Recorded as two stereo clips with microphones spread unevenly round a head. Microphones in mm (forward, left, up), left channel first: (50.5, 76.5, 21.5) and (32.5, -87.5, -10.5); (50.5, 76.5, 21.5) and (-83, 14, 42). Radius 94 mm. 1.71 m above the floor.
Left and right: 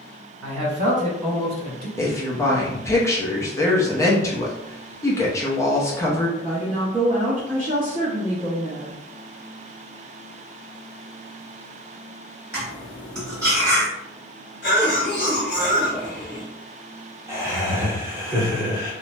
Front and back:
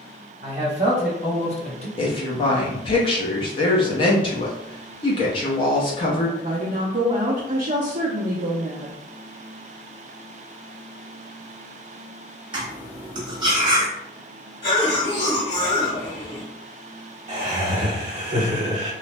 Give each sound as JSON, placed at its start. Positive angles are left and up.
{"t": 0.4, "sound": "a man speaking", "azimuth_deg": -100, "distance_m": 1.3}
{"t": 2.0, "sound": "a woman speaking", "azimuth_deg": 60, "distance_m": 0.7}
{"t": 6.4, "sound": "a woman speaking", "azimuth_deg": -165, "distance_m": 0.7}
{"t": 12.5, "sound": "cutlery clinking", "azimuth_deg": -175, "distance_m": 1.1}
{"t": 14.6, "sound": "a cough", "azimuth_deg": 65, "distance_m": 1.7}
{"t": 17.3, "sound": "laughter", "azimuth_deg": -175, "distance_m": 1.0}